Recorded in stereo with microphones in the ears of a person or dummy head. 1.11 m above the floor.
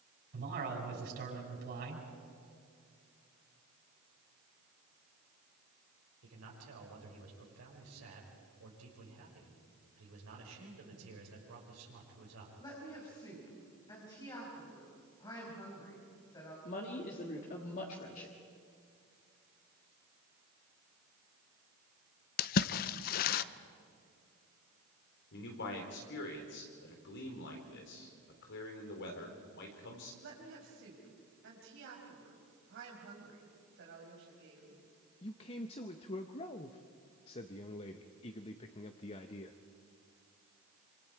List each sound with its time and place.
0.3 s a man speaking: 60° right (ahead or behind), 6.5 m
6.2 s a man speaking: 85° right, 6 m
12.6 s a woman speaking: 15° left (ahead or behind), 6 m
16.6 s a woman speaking: 45° left (ahead or behind), 1.7 m
22.4 s a splash: 50° left (ahead or behind), 0.6 m
25.3 s a man speaking: 55° left (ahead or behind), 3.5 m
30.2 s a woman speaking: 65° right (ahead or behind), 5.5 m
35.2 s a man speaking: 35° left (ahead or behind), 0.8 m